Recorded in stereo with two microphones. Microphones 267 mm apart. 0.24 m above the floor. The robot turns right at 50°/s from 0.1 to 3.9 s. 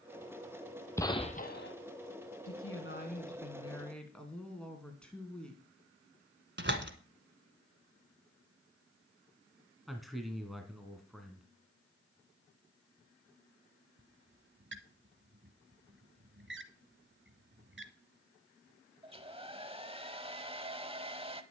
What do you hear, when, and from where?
1.0 s a gunshot: 10° left, 1.1 m; by 1.8 s 50° left, 1.1 m
2.5 s a woman speaking: 105° left, 2.5 m; by 5.6 s 175° left, 2.5 m
6.6 s a door slam: 40° right (ahead or behind), 1.5 m
9.9 s a man speaking: centre (ahead or behind), 2.0 m
14.0 s a squeak: 45° right (ahead or behind), 0.9 m
19.0 s a hair dryer: 20° right (ahead or behind), 0.8 m